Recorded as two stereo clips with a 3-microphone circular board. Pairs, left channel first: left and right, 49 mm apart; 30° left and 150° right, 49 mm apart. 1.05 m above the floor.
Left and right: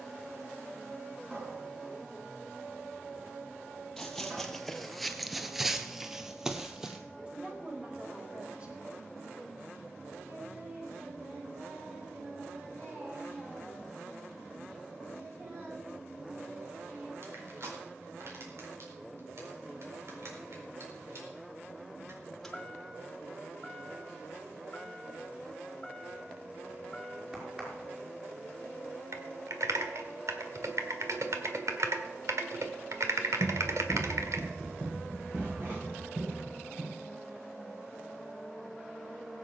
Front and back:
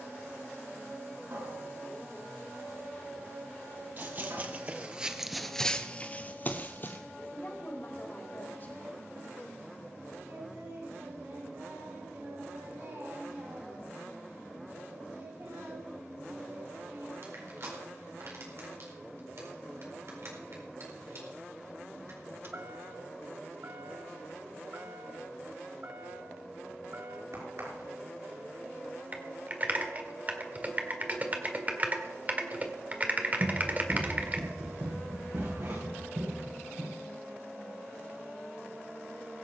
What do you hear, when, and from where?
1.3 s a cupboard door: 150° right, 9 m
4.0 s running footsteps: 170° left, 1.8 m; by 7.0 s 10° right, 2.0 m
7.2 s a woman speaking: 25° right, 4.5 m
10.3 s singing: 140° right, 7.5 m
17.2 s crushing: 120° right, 4.5 m
22.4 s a chime: 175° left, 2 m
27.3 s a crack: 160° right, 6 m
29.1 s typing on a keyboard: 95° right, 1.7 m
33.4 s running footsteps: 145° right, 4.5 m; by 37.0 s 135° right, 7 m